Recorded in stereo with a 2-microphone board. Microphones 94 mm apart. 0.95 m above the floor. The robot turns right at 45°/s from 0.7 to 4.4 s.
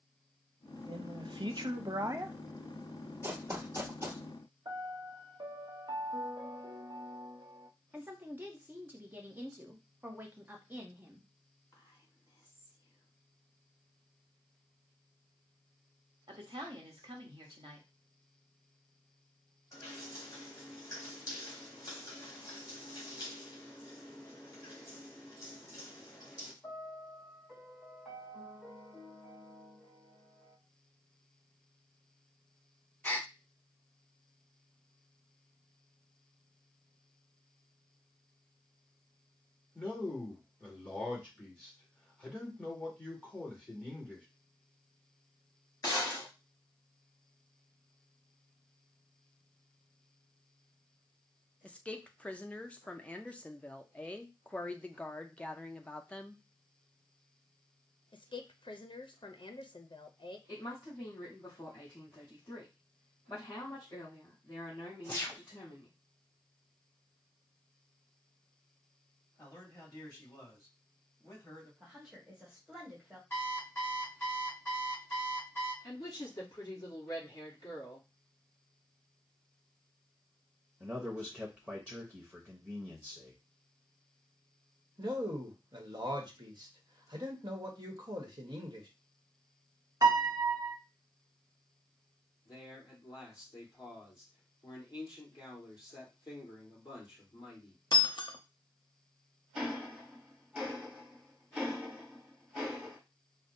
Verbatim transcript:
in the future, Brian? And something did seem to be getting into, or waking up in him. I miss you. A battalion is coming here tonight. No, a large beast. I don't know what you call it in English. Escaped prisoners from Andersonville, eh? Queried the guard, gathering about them. Escaped prisoners from Andersonville, eh? It must have been written before eighteen thirty-three, but how much earlier, there are no means of determining. I learned how dear she was. With her, the hunter is a splendid fellow. And which is the pretty little red-haired girl? Another was kept by Turkey for convenience sake. No, a large beast. I don't know what you call it in English. There, at last, they paused, where an ancient Gowler sat fingering a bunch of mighty.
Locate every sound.
0.9 s a man speaking: 100° right, 0.5 m; by 2.4 s 30° right, 0.5 m
3.2 s running footsteps: 30° right (ahead or behind), 1.0 m
4.7 s a piano: 55° right (ahead or behind), 0.5 m
7.9 s a woman speaking: 20° right (ahead or behind), 0.8 m
11.7 s whispering: 40° left (ahead or behind), 2.5 m
16.3 s a woman speaking: 70° right (ahead or behind), 1.1 m
19.7 s dripping: 40° left (ahead or behind), 2.5 m
26.6 s a piano: 5° left (ahead or behind), 1.8 m
33.0 s a gasp: 20° left (ahead or behind), 0.6 m
39.8 s a man speaking: 15° left (ahead or behind), 1.8 m
45.8 s a gunshot: 45° left (ahead or behind), 3 m
51.6 s a woman speaking: 15° left (ahead or behind), 0.5 m
58.1 s a woman speaking: 65° left (ahead or behind), 0.5 m
60.5 s a woman speaking: 35° left (ahead or behind), 2.5 m
65.1 s a gunshot: 25° left (ahead or behind), 2.5 m
69.4 s a man speaking: 35° left (ahead or behind), 2.5 m
71.8 s a woman speaking: 10° right (ahead or behind), 1.4 m
73.3 s an alarm clock: 30° left (ahead or behind), 3 m
75.8 s a woman speaking: 45° left (ahead or behind), 3 m
80.8 s a man speaking: 15° right (ahead or behind), 0.7 m
85.0 s a man speaking: 55° right (ahead or behind), 1.1 m
90.0 s a piano: 40° right (ahead or behind), 0.6 m
92.5 s a man speaking: 50° left (ahead or behind), 3 m
97.9 s breaking glass: 65° left (ahead or behind), 0.6 m
99.5 s ticking: 10° right (ahead or behind), 1.1 m